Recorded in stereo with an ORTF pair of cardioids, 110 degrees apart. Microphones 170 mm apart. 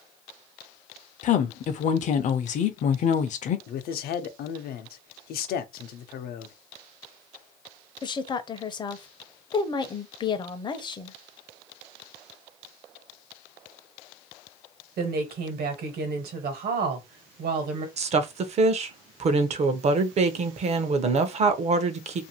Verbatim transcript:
Come, if one can't always eat, one can always drink. With his head unbent, he stepped into the pirogue. But she thought to herself, it mightn't be at all nice, you know. Then they came back again into the hall, while the stuffed the fish, put into a buttered baking pan with enough hot water to keep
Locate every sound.
1.2 s a woman speaking: 45° left, 0.6 m
3.7 s a man speaking: 65° left, 0.6 m
8.0 s a woman speaking: 30° left, 0.6 m
15.0 s a woman speaking: 70° right, 1.2 m
18.0 s a woman speaking: 45° right, 0.6 m